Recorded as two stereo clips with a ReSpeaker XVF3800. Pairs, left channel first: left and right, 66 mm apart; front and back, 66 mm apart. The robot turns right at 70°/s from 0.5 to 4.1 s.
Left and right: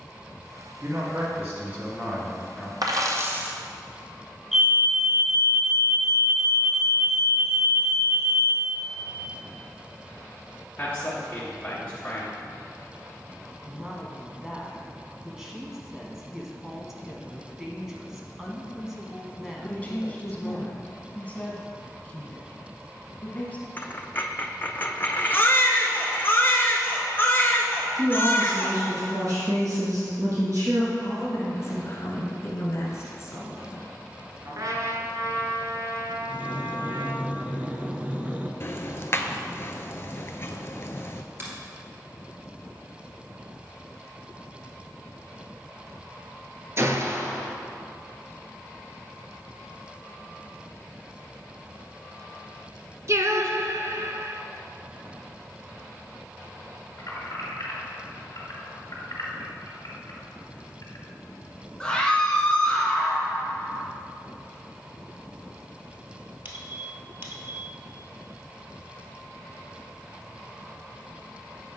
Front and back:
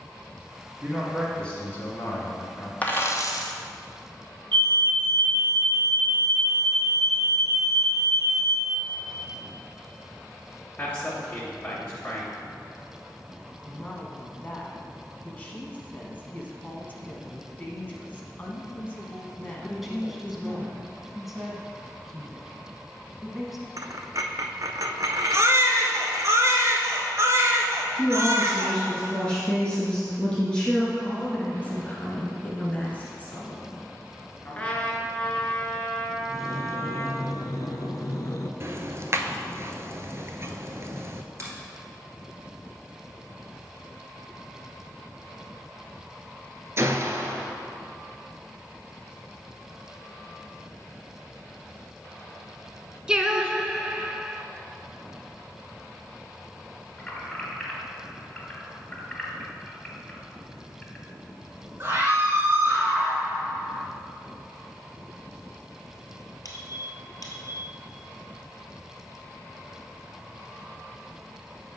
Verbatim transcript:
You're not breakfast until nine. Half suffocated by his prank. Not only that, the chief says he is altogether a dangerous, unprincipled man who changed his mind and said, he thinks two officers with flushed faces, looking cheerful. All men hasn't come in the masked Sullivan.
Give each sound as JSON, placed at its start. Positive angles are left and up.
{"t": 0.8, "sound": "a man speaking", "azimuth_deg": -105, "distance_m": 1.3}
{"t": 2.8, "sound": "a dropped coin", "azimuth_deg": -70, "distance_m": 0.8}
{"t": 4.5, "sound": "a fire alarm", "azimuth_deg": -20, "distance_m": 2.0}
{"t": 10.8, "sound": "a man speaking", "azimuth_deg": 40, "distance_m": 1.5}
{"t": 13.6, "sound": "a woman speaking", "azimuth_deg": -20, "distance_m": 1.1}
{"t": 19.6, "sound": "a woman speaking", "azimuth_deg": 100, "distance_m": 1.1}
{"t": 23.8, "sound": "a dropped coin", "azimuth_deg": 150, "distance_m": 0.6}
{"t": 25.3, "sound": "a baby crying", "azimuth_deg": 140, "distance_m": 0.8}
{"t": 27.9, "sound": "a woman speaking", "azimuth_deg": -75, "distance_m": 2.0}
{"t": 31.0, "sound": "a woman speaking", "azimuth_deg": 60, "distance_m": 2.0}
{"t": 34.5, "sound": "a trumpet", "azimuth_deg": -70, "distance_m": 0.9}
{"t": 36.3, "sound": "breathing", "azimuth_deg": -25, "distance_m": 0.6}
{"t": 38.6, "sound": "ticking", "azimuth_deg": 135, "distance_m": 0.5}
{"t": 41.4, "sound": "a finger snap", "azimuth_deg": -140, "distance_m": 2.0}
{"t": 46.8, "sound": "a gunshot", "azimuth_deg": -135, "distance_m": 0.7}
{"t": 53.1, "sound": "singing", "azimuth_deg": -105, "distance_m": 0.6}
{"t": 57.0, "sound": "keys jangling", "azimuth_deg": 75, "distance_m": 1.5}
{"t": 61.8, "sound": "a scream", "azimuth_deg": 160, "distance_m": 1.8}
{"t": 66.5, "sound": "a squeak", "azimuth_deg": -35, "distance_m": 1.2}